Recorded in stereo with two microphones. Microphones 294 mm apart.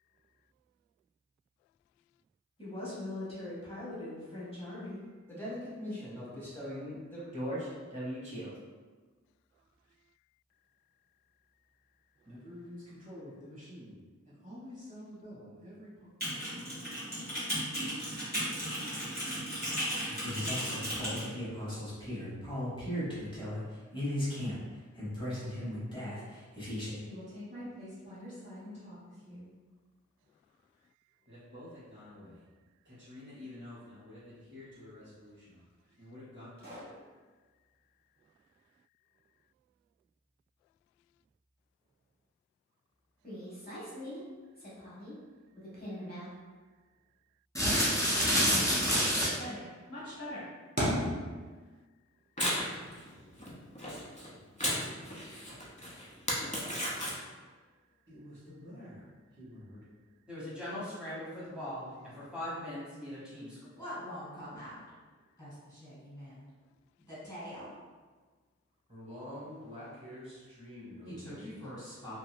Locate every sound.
2.6 s a woman speaking: 20° left (ahead or behind), 0.9 m
5.3 s a man speaking: 5° left (ahead or behind), 1.2 m
7.3 s a man speaking: 25° right (ahead or behind), 1.1 m
12.2 s a man speaking: 25° right (ahead or behind), 1.2 m
16.2 s typing on a keyboard: 30° right (ahead or behind), 1.5 m
20.2 s a man speaking: 15° left (ahead or behind), 1.0 m
27.0 s a woman speaking: 25° right (ahead or behind), 1.7 m
31.3 s a man speaking: 40° right (ahead or behind), 1.3 m
36.6 s a pop: 45° right (ahead or behind), 1.9 m
43.2 s a woman speaking: 30° left (ahead or behind), 1.0 m
47.5 s crumpling: 10° left (ahead or behind), 0.8 m
49.4 s a woman speaking: 35° left (ahead or behind), 1.3 m
50.8 s a thud: 25° right (ahead or behind), 0.7 m
52.4 s tearing paper: 25° left (ahead or behind), 0.7 m
58.1 s a man speaking: 35° right (ahead or behind), 1.6 m
60.3 s a woman speaking: 5° right (ahead or behind), 1.1 m
63.8 s a woman speaking: 15° left (ahead or behind), 1.8 m
68.9 s a man speaking: 20° right (ahead or behind), 1.0 m
71.0 s a woman speaking: 15° left (ahead or behind), 1.4 m